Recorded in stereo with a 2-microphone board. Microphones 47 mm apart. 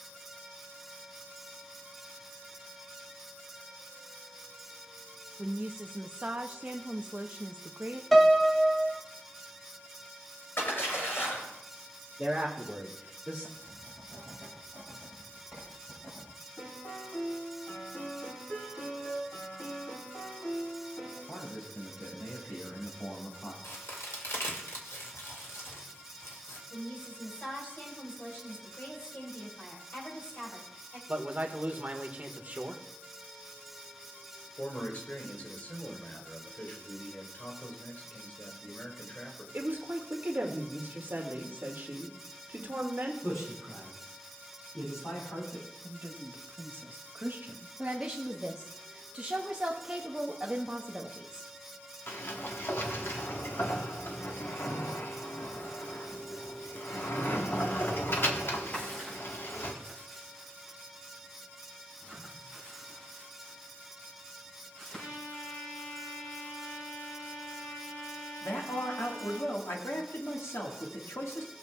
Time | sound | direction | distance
5.4 | a woman speaking | 30° right (ahead or behind) | 0.5 m
8.1 | a piano | 5° left (ahead or behind) | 0.9 m
10.6 | a splash | 60° left (ahead or behind) | 6 m
12.2 | a man speaking | 5° left (ahead or behind) | 2 m
13.6 | writing | 50° left (ahead or behind) | 3 m
16.6 | a piano | 70° left (ahead or behind) | 6 m
21.3 | a man speaking | 60° left (ahead or behind) | 5 m
23.6 | a crack | 70° left (ahead or behind) | 1.9 m
26.7 | a woman speaking | 45° left (ahead or behind) | 4.5 m
31.1 | a man speaking | 35° right (ahead or behind) | 1.3 m
34.6 | a man speaking | 45° left (ahead or behind) | 3 m
39.5 | a woman speaking | 45° right (ahead or behind) | 2 m
43.2 | a man speaking | 85° left | 6.5 m
45.8 | a woman speaking | 55° right (ahead or behind) | 1.3 m
47.8 | a woman speaking | 15° right (ahead or behind) | 0.9 m
52.1 | a sliding door | 60° left (ahead or behind) | 1.1 m
58.7 | a drawer | 25° left (ahead or behind) | 4 m
65.0 | a trumpet | 85° left | 3.5 m
68.4 | a man speaking | 75° left (ahead or behind) | 1.6 m